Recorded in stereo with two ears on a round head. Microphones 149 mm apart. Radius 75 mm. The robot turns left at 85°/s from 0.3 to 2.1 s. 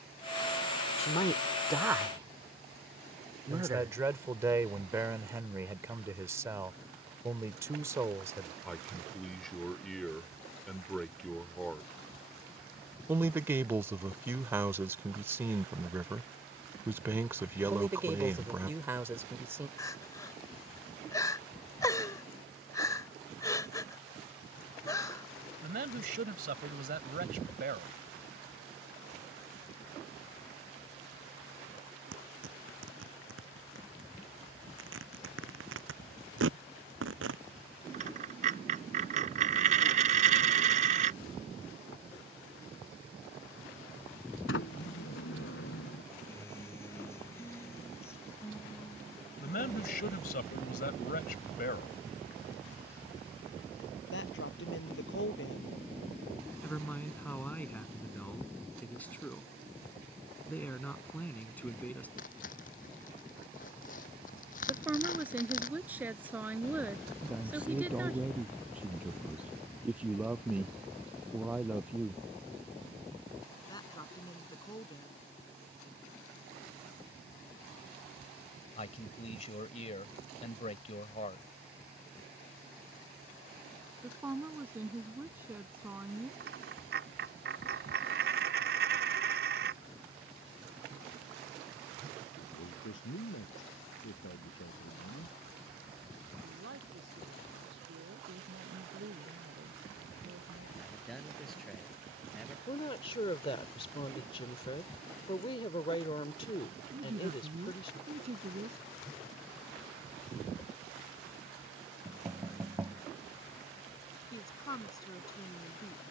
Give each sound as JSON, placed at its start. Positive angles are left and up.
{"t": 1.0, "sound": "a man speaking", "side_deg": 40}
{"t": 3.5, "sound": "a man speaking", "side_deg": -15}
{"t": 8.6, "sound": "a man speaking", "side_deg": 0}
{"t": 13.1, "sound": "a man speaking", "side_deg": -15}
{"t": 17.7, "sound": "a man speaking", "side_deg": -15}
{"t": 19.8, "sound": "crying", "side_deg": 20}
{"t": 25.6, "sound": "a man speaking", "side_deg": -55}
{"t": 32.1, "sound": "tearing paper", "side_deg": -90}
{"t": 37.9, "sound": "a dropped coin", "side_deg": -45}
{"t": 44.5, "sound": "a sliding door", "side_deg": 80}
{"t": 46.3, "sound": "a guitar", "side_deg": 15}
{"t": 49.4, "sound": "a man speaking", "side_deg": 60}
{"t": 54.1, "sound": "a man speaking", "side_deg": 75}
{"t": 56.6, "sound": "a man speaking", "side_deg": 10}
{"t": 62.2, "sound": "tearing paper", "side_deg": 50}
{"t": 64.7, "sound": "a woman speaking", "side_deg": -10}
{"t": 67.2, "sound": "a man speaking", "side_deg": -5}
{"t": 73.7, "sound": "a man speaking", "side_deg": 25}
{"t": 78.8, "sound": "a man speaking", "side_deg": 40}
{"t": 84.0, "sound": "a woman speaking", "side_deg": -10}
{"t": 86.4, "sound": "a dropped coin", "side_deg": -65}
{"t": 92.4, "sound": "a man speaking", "side_deg": 85}
{"t": 96.4, "sound": "a woman speaking", "side_deg": -75}
{"t": 98.3, "sound": "a woman speaking", "side_deg": -70}
{"t": 100.8, "sound": "a man speaking", "side_deg": 0}
{"t": 102.7, "sound": "a woman speaking", "side_deg": 30}
{"t": 106.9, "sound": "a man speaking", "side_deg": -40}
{"t": 112.0, "sound": "knocking", "side_deg": -15}
{"t": 114.3, "sound": "a woman speaking", "side_deg": 25}